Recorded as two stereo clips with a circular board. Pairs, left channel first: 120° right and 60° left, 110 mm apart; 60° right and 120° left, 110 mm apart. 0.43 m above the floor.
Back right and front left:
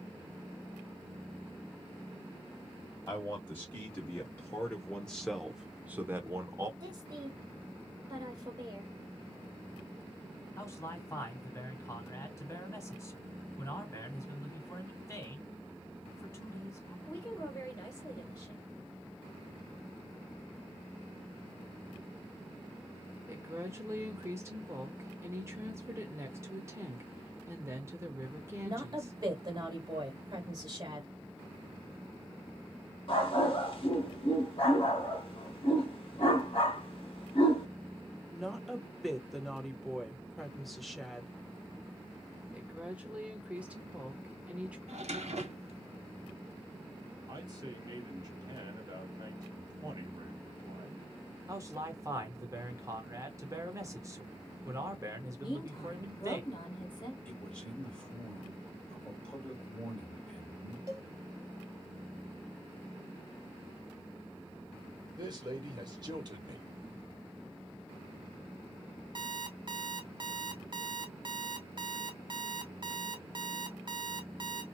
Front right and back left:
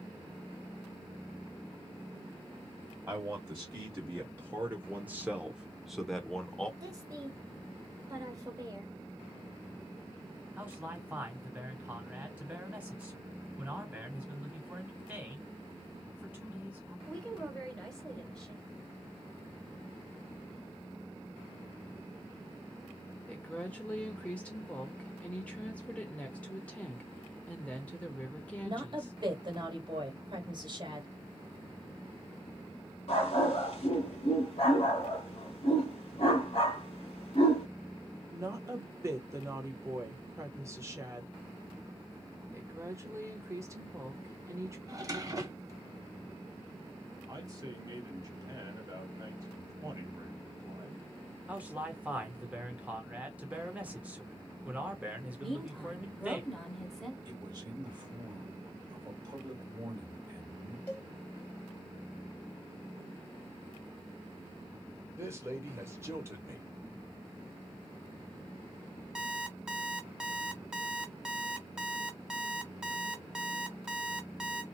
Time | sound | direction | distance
3.1 | a man speaking | 175° right | 1.5 m
6.8 | a woman speaking | 85° left | 1.5 m
10.6 | a man speaking | 170° right | 1.9 m
17.1 | a woman speaking | 145° right | 1.6 m
23.3 | a woman speaking | 10° left | 1.0 m
28.6 | a woman speaking | 105° left | 1.7 m
33.1 | a dog barking | 80° right | 1.1 m
38.3 | a woman speaking | 150° left | 1.0 m
42.5 | a woman speaking | 125° left | 1.0 m
44.9 | a drawer | 65° left | 0.9 m
47.3 | a man speaking | 85° left | 1.7 m
51.5 | a man speaking | 60° left | 1.0 m
55.4 | a woman speaking | 150° right | 1.5 m
57.2 | a man speaking | 170° left | 1.5 m
60.9 | a cowbell | 10° left | 1.6 m
65.2 | a man speaking | 70° left | 1.4 m
69.2 | an alarm clock | 40° left | 0.8 m